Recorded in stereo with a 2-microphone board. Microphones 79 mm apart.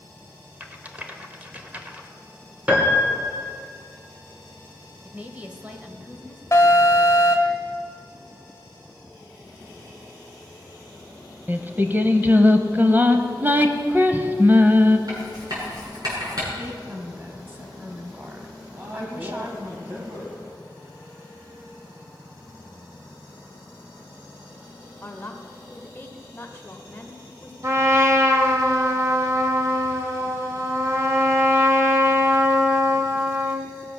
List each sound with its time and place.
0.6 s a rattle: 20° right (ahead or behind), 1.1 m
2.7 s a piano: 20° right (ahead or behind), 2.5 m
5.0 s a woman speaking: 20° right (ahead or behind), 1.2 m
6.5 s an alarm: 40° left (ahead or behind), 1.6 m
11.5 s singing: 25° right (ahead or behind), 0.8 m
15.1 s writing: 55° right (ahead or behind), 5 m
16.6 s a woman speaking: 25° right (ahead or behind), 2.0 m
18.7 s a man speaking: 30° right (ahead or behind), 1.9 m
25.0 s a woman speaking: 25° left (ahead or behind), 1.2 m
27.6 s a trumpet: 40° right (ahead or behind), 1.3 m